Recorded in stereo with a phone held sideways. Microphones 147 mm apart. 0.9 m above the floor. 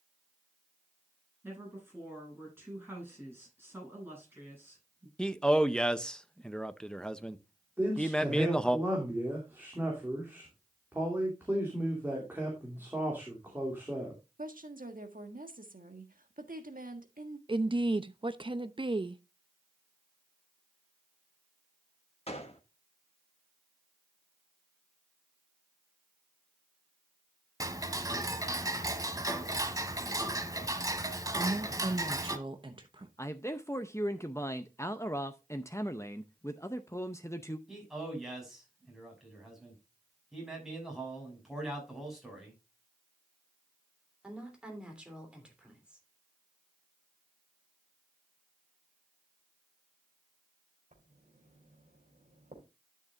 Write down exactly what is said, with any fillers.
Never before were two houses so illustrious. He, oh yes, interrupted her husband. Then he met me in the hall. Columbia, Snuffers. Polly, please move that cup and saucer close up. Questions are therefore necessary, but they demand in... Indeed, what can it be? Unnatural enterprise. I have therefore herein combined Al-Araf and Tamerlane with other poems hitherto... He, oh yes, interrupted her husband. He met me in the hall and poured out the whole story. A not unnatural enterprise.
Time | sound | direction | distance
1.4 | a woman speaking | 15° right (ahead or behind) | 9 m
5.2 | a man speaking | 5° left (ahead or behind) | 0.6 m
7.8 | a man speaking | 15° right (ahead or behind) | 2.5 m
14.4 | a woman speaking | 75° right (ahead or behind) | 1.6 m
17.5 | a woman speaking | 35° right (ahead or behind) | 0.6 m
22.3 | a gunshot | 45° left (ahead or behind) | 1.3 m
27.6 | ticking | 25° right (ahead or behind) | 1.0 m
31.4 | a woman speaking | 35° right (ahead or behind) | 1.0 m
33.2 | a man speaking | 20° left (ahead or behind) | 0.6 m
37.7 | a man speaking | 5° right (ahead or behind) | 6.5 m
44.2 | a woman speaking | 5° right (ahead or behind) | 3 m
50.9 | writing | 65° right (ahead or behind) | 3.5 m